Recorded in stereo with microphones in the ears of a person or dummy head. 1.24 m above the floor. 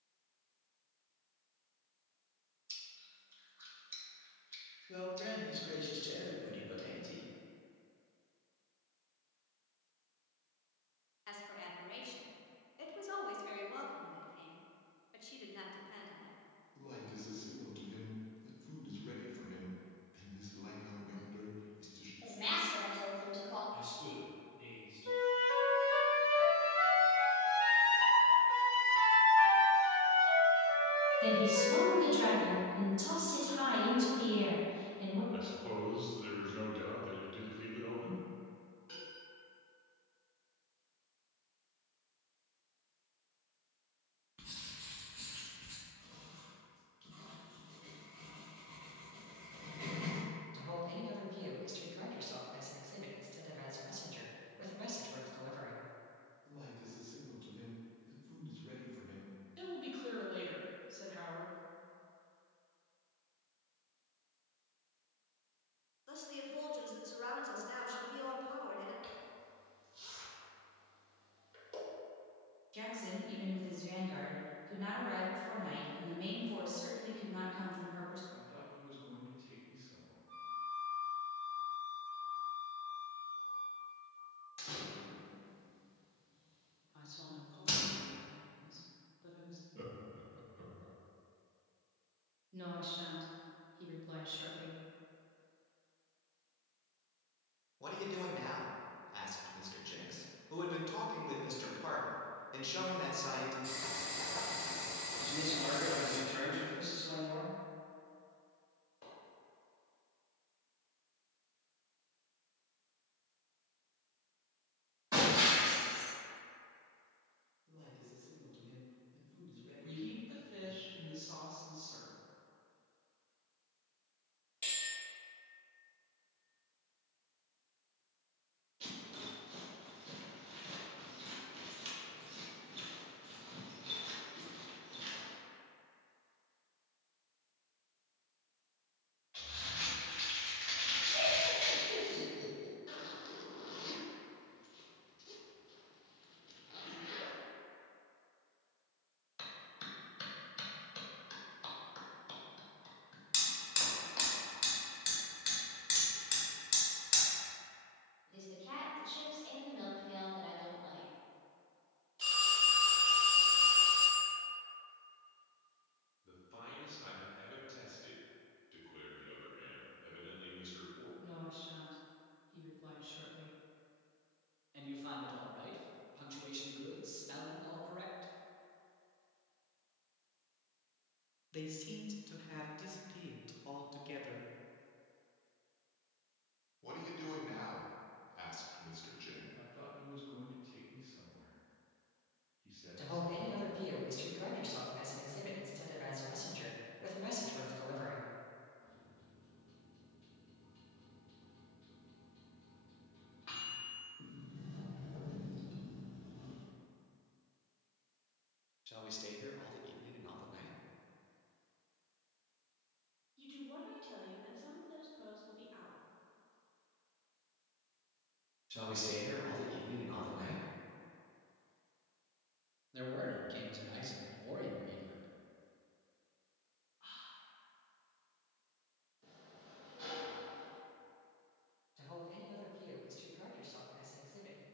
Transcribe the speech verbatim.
Well, branding is gracious to everybody but A T. As for admiration, it was always very welcome when it came, but she did not depend on it. Light is a signal to him that food is ready for him, and this light out yonder is to sh- His master had told him to call. I stood, dazed. Then he swung the dragon and tossed it high into the air, and when I suppose there is no doubt that you didn't leave it open? To hold any other view is to regard yourself as an exhibit instead of as a messenger, with a message worth delivering. Light is a signal to him that food is ready for him. It will be clearer later, said Howard. Thus the effulgence that surrounds us now shall be o'erpowered in a... Jackson, even with his vanguard, could not arrive before night, and the main force certainly could not come from Harper's. I thought he was going to take me somewhere. I saw no cause for your uneasiness, but I was... No, I shan't, he replied shortly. What are you doing now? Asked Mister Jinks, who had been talking with Mister Parker and showing that sight. Is Miss Parker on good terms with Missus Langmore? Light is a signal to him that food is ready. You heat the fish in the sauce and serve. It is the cat, the chips, and the milk pail that I don't like. The finest I have ever tested, declared the other man, evidently Mister Ford. No, I shan't, he replied shortly. And you find it all right? Punctuation good? Spelling all correct? They seemed to have disappeared altogether. What are you doing now? Asked Mister Jinks. I thought he was going to take me somewhere. He said to hold any other view is to regard yourself as an exhibit instead of as a messenger, with a message worth delivering. Shall we stay here all the evening and all the night? You do what I tell you, and some of those pearls will be out. Shall we stay here all the evening and all the night? There were no kings in Iceland or in Greenland. To hold any other view is to regard yourself as an exhibit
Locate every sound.
2.7 s chewing: 10° right (ahead or behind), 0.6 m
4.9 s a man speaking: 40° left (ahead or behind), 0.8 m
11.3 s a woman speaking: 65° left (ahead or behind), 0.6 m
16.8 s a man speaking: 50° left (ahead or behind), 0.8 m
22.2 s a woman speaking: centre (ahead or behind), 1.0 m
23.7 s a man speaking: 10° right (ahead or behind), 1.4 m
25.1 s a flute: 25° right (ahead or behind), 1.4 m
31.2 s a woman speaking: 70° right (ahead or behind), 1.5 m
35.3 s a man speaking: 5° right (ahead or behind), 1.0 m
38.9 s a piano: 5° left (ahead or behind), 0.9 m
44.4 s writing: 15° right (ahead or behind), 0.6 m
46.0 s writing: 10° right (ahead or behind), 1.1 m
50.5 s a man speaking: 65° right (ahead or behind), 0.7 m
56.5 s a man speaking: 20° right (ahead or behind), 1.0 m
59.6 s a woman speaking: 5° right (ahead or behind), 0.6 m
66.1 s a woman speaking: 75° left (ahead or behind), 0.7 m
69.0 s a zipper: 25° right (ahead or behind), 1.0 m
72.7 s a woman speaking: 65° right (ahead or behind), 0.9 m
78.3 s a man speaking: 55° right (ahead or behind), 0.9 m
80.3 s a flute: 10° left (ahead or behind), 0.8 m
84.6 s a door slam: 30° left (ahead or behind), 0.6 m
86.9 s a woman speaking: 60° left (ahead or behind), 0.7 m
89.8 s laughter: 55° right (ahead or behind), 0.6 m
92.5 s a woman speaking: 45° right (ahead or behind), 0.8 m
97.8 s a man speaking: 20° left (ahead or behind), 0.7 m
103.6 s boiling: 30° right (ahead or behind), 0.8 m
105.2 s a man speaking: 50° left (ahead or behind), 1.2 m
109.0 s a splash: 40° left (ahead or behind), 1.3 m
115.1 s breaking glass: 20° right (ahead or behind), 0.7 m
117.7 s a man speaking: 65° right (ahead or behind), 1.4 m
119.8 s a woman speaking: 50° right (ahead or behind), 0.8 m
124.6 s a bell: 10° left (ahead or behind), 0.9 m
128.8 s a rattle: 30° right (ahead or behind), 0.6 m
139.3 s a crack: 10° right (ahead or behind), 1.7 m
141.1 s laughter: 60° right (ahead or behind), 0.9 m
142.9 s a zipper: 25° left (ahead or behind), 0.6 m
149.4 s a clap: 80° left, 0.8 m
153.3 s hammering: 50° left (ahead or behind), 0.6 m
158.3 s a woman speaking: 20° right (ahead or behind), 1.4 m
162.2 s a phone ringing: 25° right (ahead or behind), 0.9 m
166.2 s a man speaking: 45° left (ahead or behind), 1.2 m
171.2 s a woman speaking: centre (ahead or behind), 1.5 m
174.7 s a man speaking: 45° right (ahead or behind), 0.7 m
181.5 s a man speaking: 45° left (ahead or behind), 0.6 m
186.8 s a man speaking: 40° left (ahead or behind), 0.7 m
189.6 s a man speaking: 40° right (ahead or behind), 1.2 m
193.0 s a man speaking: 45° left (ahead or behind), 0.9 m
198.8 s a microwave: 30° left (ahead or behind), 0.8 m
204.2 s a sliding door: 55° left (ahead or behind), 0.7 m
208.9 s a man speaking: 35° left (ahead or behind), 0.6 m
213.4 s a woman speaking: 30° right (ahead or behind), 0.8 m
218.7 s a man speaking: 80° right, 1.5 m
222.9 s a man speaking: 20° right (ahead or behind), 0.6 m
227.0 s whispering: 40° left (ahead or behind), 1.1 m
229.2 s a sliding door: 65° right (ahead or behind), 0.7 m
232.0 s a man speaking: 85° left, 0.8 m